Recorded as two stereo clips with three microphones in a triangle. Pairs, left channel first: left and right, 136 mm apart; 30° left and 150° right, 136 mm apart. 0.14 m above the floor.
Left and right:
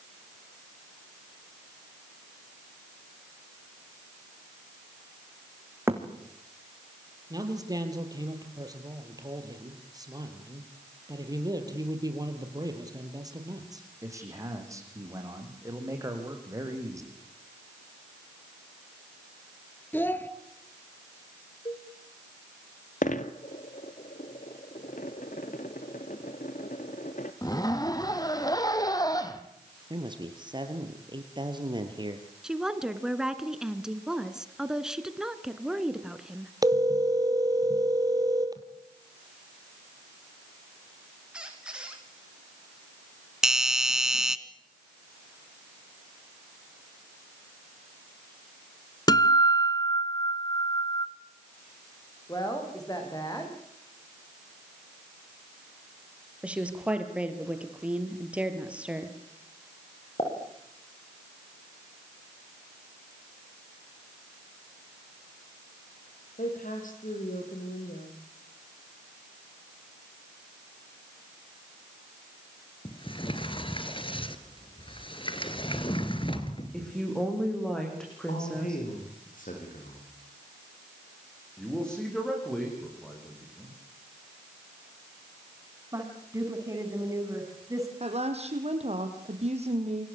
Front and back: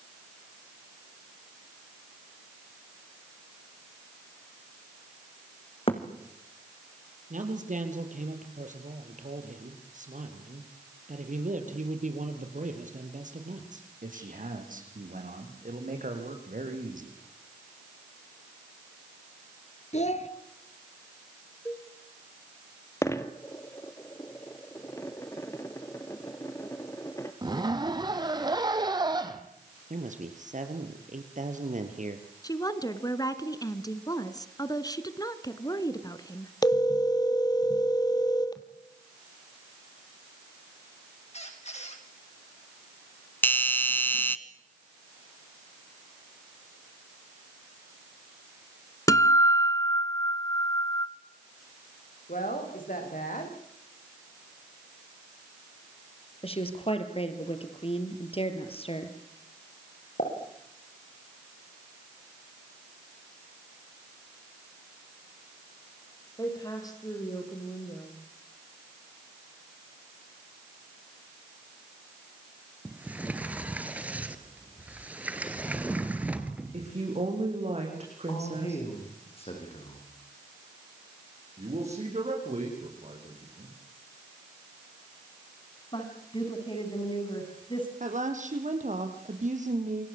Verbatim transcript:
Now this damsel came up to Percival and told him, smiling, that if he lived he would be one of the bravest and best of knights. If she has, he went on, it'll make our work very easy. There must be seven or eight thousand men here. She wondered where Raggedy Andy was, although she did not get worried about him. Well, is that bad? But she was quite afraid of the wicked queen and dared not stir. They passed through the open window. If you only liked, Princess. All hail, said the girl. You will see directly, replied the demon. But duplicated the maneuver. This. At last she went off, abusing me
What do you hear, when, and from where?
5.9 s a thud: 15° right, 3.5 m
7.3 s a man speaking: 150° right, 4 m
14.0 s a man speaking: 155° right, 6.5 m
19.9 s a child speaking: 15° left, 2.0 m
21.6 s a cowbell: 100° left, 2 m
23.0 s a dropped coin: 100° left, 1.4 m
27.4 s a zipper: 155° left, 1.8 m
29.9 s a man speaking: 145° right, 3.5 m
32.4 s a woman speaking: 5° right, 1.7 m
36.6 s a phone ringing: 30° right, 2 m
41.3 s a squeak: 5° right, 5.5 m
43.4 s a doorbell: 10° right, 1.5 m
49.1 s a guitar: 70° left, 1.8 m
52.3 s a woman speaking: 30° left, 8.5 m
56.4 s a woman speaking: 10° right, 3.5 m
60.2 s a pop: 45° left, 8.5 m
66.4 s a woman speaking: 90° left, 6 m
72.8 s a sliding door: 135° left, 2.0 m
76.7 s a woman speaking: 175° left, 8 m
78.3 s a man speaking: 75° left, 8.5 m
81.6 s a man speaking: 175° left, 8 m
85.9 s a woman speaking: 20° right, 8.5 m
88.0 s a woman speaking: 130° right, 5 m